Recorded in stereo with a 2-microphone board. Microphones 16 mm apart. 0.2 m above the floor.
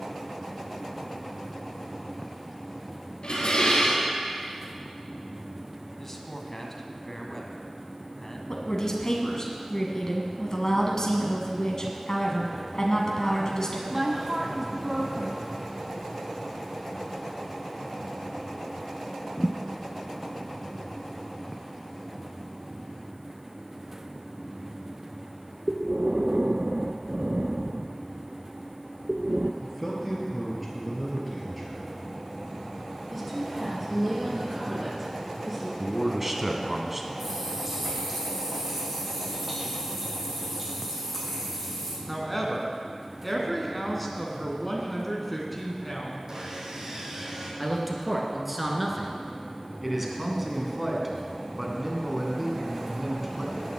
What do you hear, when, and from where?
3.2 s dishes clattering: 70° left (ahead or behind), 2.5 m
6.0 s a man speaking: 20° left (ahead or behind), 1.4 m
8.5 s a woman speaking: 30° left (ahead or behind), 1.5 m
13.9 s a woman speaking: 20° right (ahead or behind), 1.0 m
19.4 s a thud: 70° left (ahead or behind), 0.9 m
25.7 s breathing: 75° right (ahead or behind), 0.5 m
29.6 s a man speaking: 10° right (ahead or behind), 4 m
33.1 s a woman speaking: centre (ahead or behind), 4.5 m
35.8 s a man speaking: 15° right (ahead or behind), 1.5 m
37.2 s a running tap: 10° right (ahead or behind), 5.5 m
42.1 s a woman speaking: centre (ahead or behind), 2.5 m
46.3 s sawing: 35° right (ahead or behind), 3 m
47.6 s a man speaking: centre (ahead or behind), 2 m
49.8 s a man speaking: 5° right (ahead or behind), 2 m